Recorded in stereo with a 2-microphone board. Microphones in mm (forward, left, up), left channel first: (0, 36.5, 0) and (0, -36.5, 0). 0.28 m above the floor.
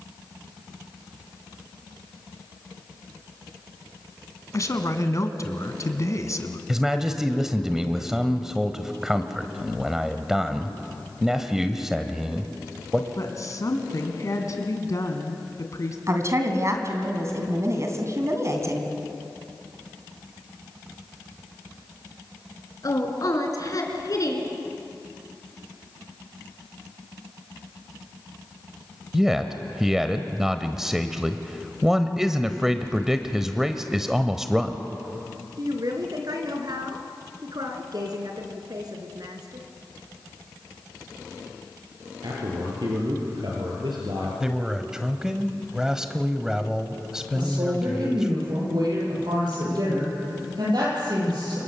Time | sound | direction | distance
4.5 | a man speaking | 45° left (ahead or behind) | 1.9 m
6.7 | a man speaking | 5° right (ahead or behind) | 1.2 m
13.2 | a woman speaking | 50° left (ahead or behind) | 2.5 m
16.1 | a woman speaking | 40° right (ahead or behind) | 3 m
22.8 | a woman speaking | 50° left (ahead or behind) | 3.5 m
29.1 | a man speaking | 5° right (ahead or behind) | 0.9 m
35.6 | a woman speaking | 60° right (ahead or behind) | 3 m
42.2 | a man speaking | 80° right | 5 m
44.4 | a man speaking | 10° right (ahead or behind) | 1.3 m
47.4 | a woman speaking | 70° right (ahead or behind) | 10 m